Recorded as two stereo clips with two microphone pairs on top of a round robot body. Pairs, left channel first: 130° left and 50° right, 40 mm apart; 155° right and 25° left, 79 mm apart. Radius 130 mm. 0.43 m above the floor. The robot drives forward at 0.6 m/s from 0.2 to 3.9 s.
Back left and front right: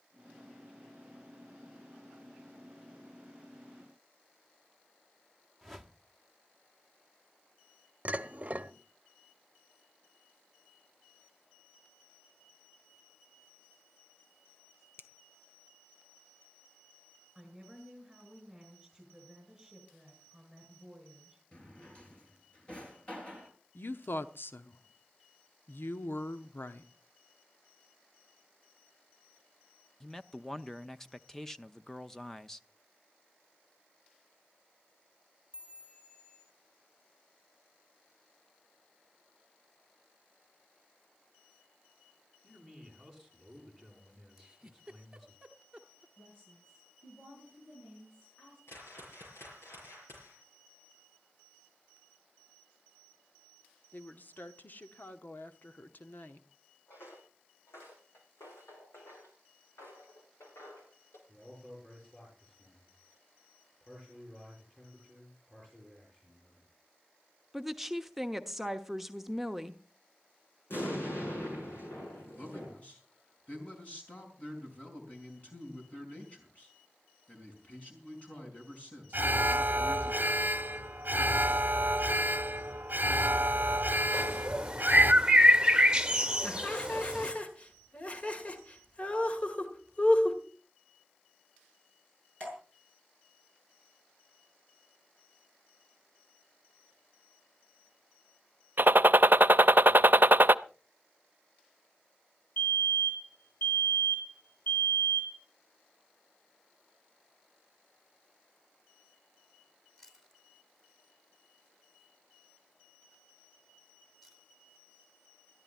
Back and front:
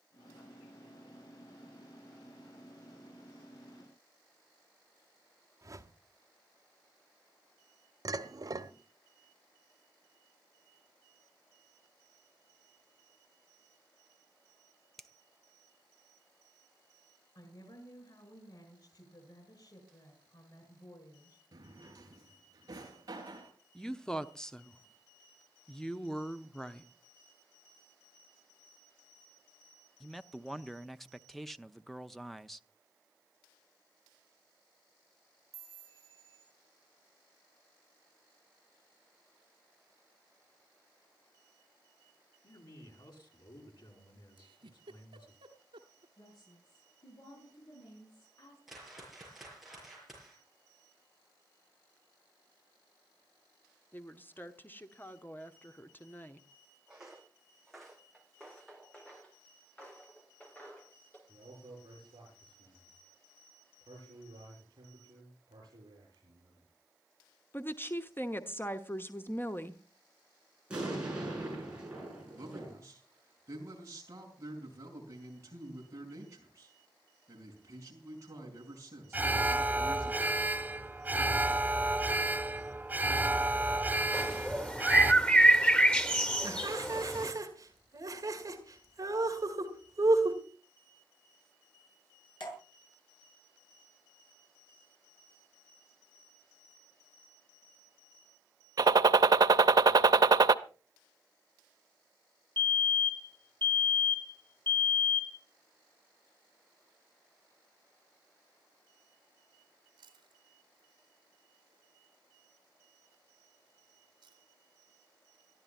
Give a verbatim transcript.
I never knew how we managed to prevent a shipwreck on that voyage. You thought so. You were right. He met the wonder and expectation of the girl's eyes. Dear me, how slow the gentleman is, exclaimed Missus Lessons. He wanted to the names as... They were to start to Chicago after her tonight. We all felt very slack this morning. Partially rise to temperature, partially reaction. But the chief thing at Cypher's was Millie. Lovingness. They let us stop their developing in tune with their natures. And they've patiently tried ever since.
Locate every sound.
5.6 s a whoosh: 25° left, 1.6 m
8.1 s dishes clattering: 10° right, 1.1 m
15.0 s a finger snap: 125° left, 1.2 m
17.4 s a woman speaking: 130° right, 7 m
21.5 s a drawer: 70° left, 3 m
23.8 s a woman speaking: 140° left, 1.0 m
30.0 s a man speaking: 115° right, 0.8 m
35.5 s a chime: 70° left, 8 m
42.4 s a man speaking: 145° right, 7.5 m
44.4 s a giggle: 35° left, 1.4 m
46.2 s a woman speaking: straight behind, 7.5 m
48.7 s a whoosh: 110° left, 6.5 m
53.9 s a woman speaking: 170° left, 1.3 m
56.9 s footsteps: 105° left, 1.9 m; by 61.2 s 135° left, 4 m
61.3 s a man speaking: 65° left, 8.5 m
67.5 s a woman speaking: 115° right, 1.2 m
70.7 s an explosion: 105° left, 8 m
72.3 s a man speaking: 75° left, 5.5 m
79.1 s an alarm: 50° right, 0.9 m
84.1 s a bird: 100° right, 1.7 m
86.4 s laughter: 70° left, 2.5 m
92.4 s dripping: 165° right, 6 m
98.8 s a gunshot: 15° right, 0.5 m
102.6 s a fire alarm: 160° left, 2.5 m
110.0 s chewing: 55° left, 4 m